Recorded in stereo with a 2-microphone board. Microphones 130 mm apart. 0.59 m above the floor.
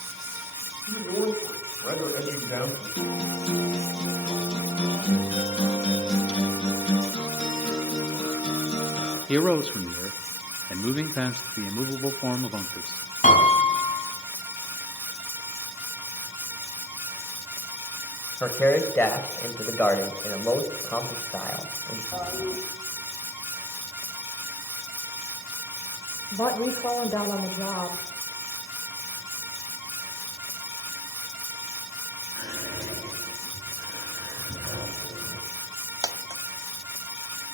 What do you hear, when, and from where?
0.9 s a man speaking: 15° left (ahead or behind), 4 m
3.0 s a guitar: 40° left (ahead or behind), 4 m
9.3 s a man speaking: 5° left (ahead or behind), 0.6 m
13.2 s a piano: 80° left, 4.5 m
18.4 s a man speaking: 15° left (ahead or behind), 2.5 m
22.1 s a toilet flushing: 25° right (ahead or behind), 2.5 m
26.3 s a woman speaking: 25° left (ahead or behind), 2 m
32.4 s whispering: 30° right (ahead or behind), 7.5 m
36.0 s a dropped coin: 30° right (ahead or behind), 1.0 m